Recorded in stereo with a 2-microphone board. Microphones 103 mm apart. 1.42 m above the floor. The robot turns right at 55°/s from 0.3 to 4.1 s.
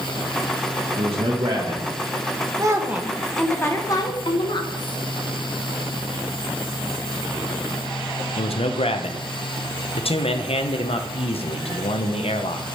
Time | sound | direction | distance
1.0 | a man speaking | 75° right | 1.2 m
2.6 | a woman speaking | 35° right | 1.1 m
8.4 | a man speaking | 70° left (ahead or behind) | 0.8 m